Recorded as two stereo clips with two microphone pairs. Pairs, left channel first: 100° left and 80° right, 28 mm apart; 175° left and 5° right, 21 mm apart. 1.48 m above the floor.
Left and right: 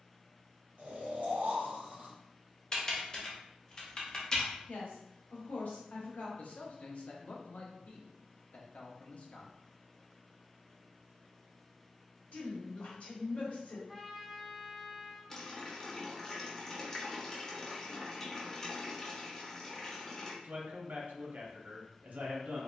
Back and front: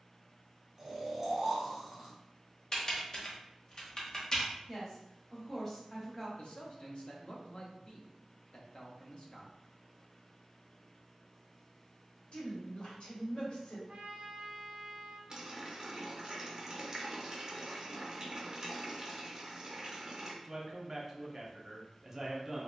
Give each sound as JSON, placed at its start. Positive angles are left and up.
{"t": 0.8, "sound": "snoring", "azimuth_deg": -75, "distance_m": 0.9}
{"t": 2.7, "sound": "typing on a keyboard", "azimuth_deg": 145, "distance_m": 0.7}
{"t": 4.7, "sound": "a woman speaking", "azimuth_deg": 95, "distance_m": 0.9}
{"t": 6.4, "sound": "a man speaking", "azimuth_deg": 135, "distance_m": 0.6}
{"t": 12.3, "sound": "a woman speaking", "azimuth_deg": 140, "distance_m": 1.1}
{"t": 13.9, "sound": "a trumpet", "azimuth_deg": 10, "distance_m": 0.6}
{"t": 15.3, "sound": "a running tap", "azimuth_deg": 40, "distance_m": 0.6}
{"t": 20.4, "sound": "a man speaking", "azimuth_deg": -75, "distance_m": 0.7}